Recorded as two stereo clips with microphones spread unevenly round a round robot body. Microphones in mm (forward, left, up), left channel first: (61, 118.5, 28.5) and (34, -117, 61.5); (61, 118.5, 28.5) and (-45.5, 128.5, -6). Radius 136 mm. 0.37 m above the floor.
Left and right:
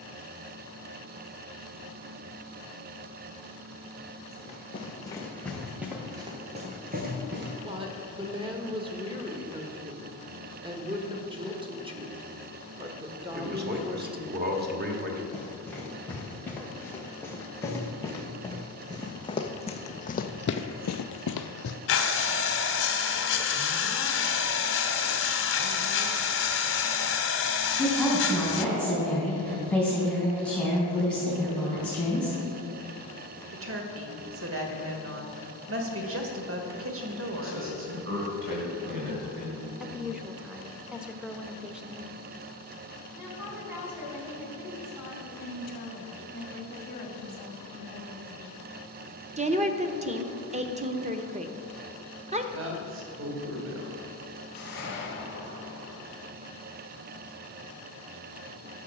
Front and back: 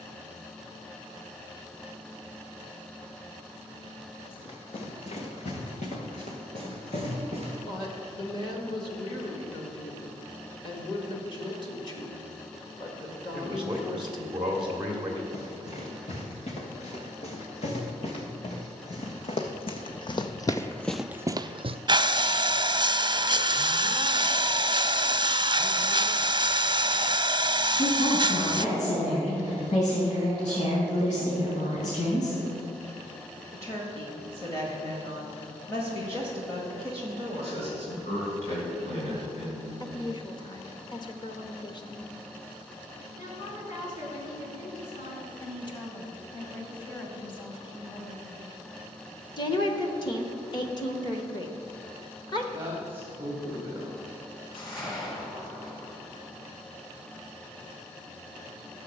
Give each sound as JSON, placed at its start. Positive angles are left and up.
{"t": 4.3, "sound": "running footsteps", "azimuth_deg": 20, "distance_m": 4.0}
{"t": 7.6, "sound": "a woman speaking", "azimuth_deg": -35, "distance_m": 1.5}
{"t": 13.3, "sound": "a man speaking", "azimuth_deg": -130, "distance_m": 1.4}
{"t": 15.3, "sound": "running footsteps", "azimuth_deg": 0, "distance_m": 4.5}
{"t": 21.9, "sound": "breathing", "azimuth_deg": 125, "distance_m": 0.6}
{"t": 27.8, "sound": "a woman speaking", "azimuth_deg": 0, "distance_m": 3.0}
{"t": 33.5, "sound": "a woman speaking", "azimuth_deg": -85, "distance_m": 1.8}
{"t": 37.4, "sound": "a man speaking", "azimuth_deg": -60, "distance_m": 3.0}
{"t": 39.8, "sound": "a woman speaking", "azimuth_deg": 5, "distance_m": 0.9}
{"t": 43.1, "sound": "a woman speaking", "azimuth_deg": -15, "distance_m": 4.0}
{"t": 45.4, "sound": "a woman speaking", "azimuth_deg": 45, "distance_m": 2.5}
{"t": 49.4, "sound": "a woman speaking", "azimuth_deg": -50, "distance_m": 0.9}
{"t": 52.5, "sound": "a woman speaking", "azimuth_deg": -130, "distance_m": 1.3}
{"t": 54.5, "sound": "a whoosh", "azimuth_deg": 40, "distance_m": 3.5}